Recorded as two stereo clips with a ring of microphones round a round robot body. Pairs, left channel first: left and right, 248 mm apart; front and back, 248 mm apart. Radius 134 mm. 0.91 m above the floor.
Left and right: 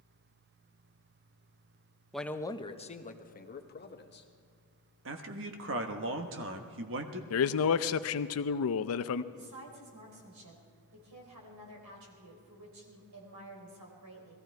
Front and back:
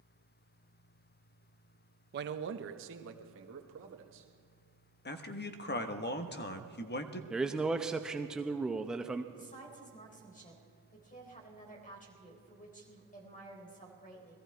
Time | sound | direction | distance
2.1 | a man speaking | straight behind | 0.8 m
5.0 | a man speaking | 45° right | 1.2 m
7.3 | a man speaking | 95° left | 0.6 m
9.3 | a woman speaking | 60° right | 4 m